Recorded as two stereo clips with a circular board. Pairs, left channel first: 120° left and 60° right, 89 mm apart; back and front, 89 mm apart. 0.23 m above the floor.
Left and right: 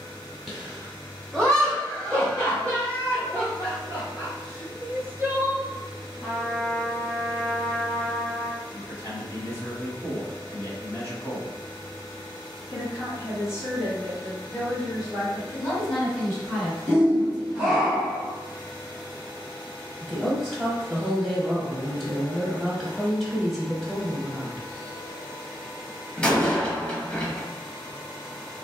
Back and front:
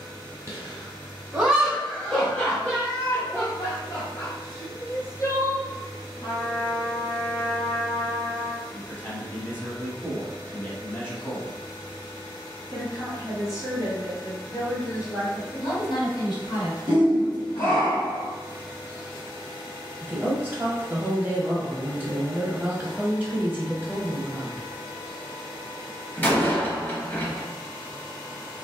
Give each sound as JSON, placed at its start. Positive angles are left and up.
{"t": 0.5, "sound": "laughter", "azimuth_deg": 30, "distance_m": 1.6}
{"t": 4.8, "sound": "crying", "azimuth_deg": -125, "distance_m": 0.7}
{"t": 6.2, "sound": "a trumpet", "azimuth_deg": -160, "distance_m": 1.3}
{"t": 8.7, "sound": "a man speaking", "azimuth_deg": 135, "distance_m": 1.1}
{"t": 12.7, "sound": "a woman speaking", "azimuth_deg": 155, "distance_m": 2.0}
{"t": 15.5, "sound": "a woman speaking", "azimuth_deg": 170, "distance_m": 1.7}
{"t": 16.9, "sound": "a shout", "azimuth_deg": -150, "distance_m": 1.3}
{"t": 20.0, "sound": "a woman speaking", "azimuth_deg": 30, "distance_m": 1.1}
{"t": 26.2, "sound": "a door slam", "azimuth_deg": 170, "distance_m": 0.7}